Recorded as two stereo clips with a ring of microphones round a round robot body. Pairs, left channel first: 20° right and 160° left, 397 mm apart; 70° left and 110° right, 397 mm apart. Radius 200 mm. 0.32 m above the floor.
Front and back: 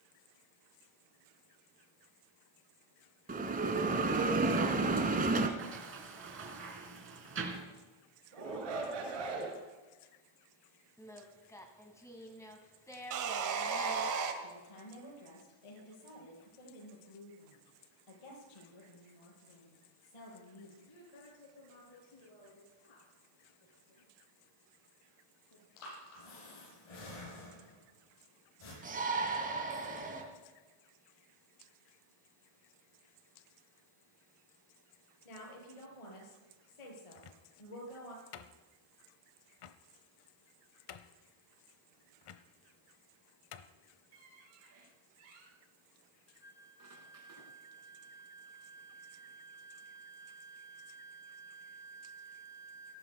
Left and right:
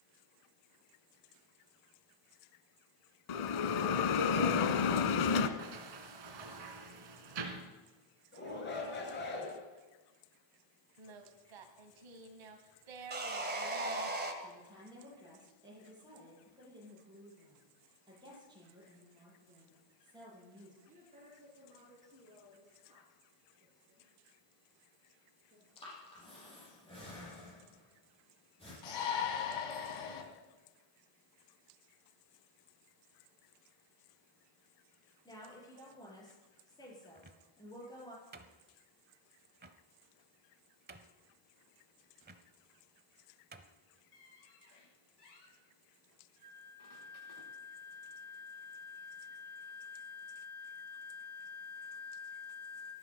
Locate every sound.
3.3 s a bell: 85° left, 1.5 m
5.6 s a sliding door: 140° right, 2.5 m
8.3 s a shout: 130° left, 6 m
11.0 s singing: 105° right, 1.8 m
13.1 s sawing: 175° right, 1.9 m
14.4 s a woman speaking: 35° right, 8 m
20.9 s a woman speaking: 40° right, 5 m
25.8 s breathing: 10° right, 9 m
28.8 s a shout: 90° left, 3.5 m
35.2 s a woman speaking: 15° right, 7 m
37.1 s a cupboard door: 45° right, 0.8 m
44.1 s a squeak: 100° left, 7.5 m
46.4 s a flute: 120° right, 2.5 m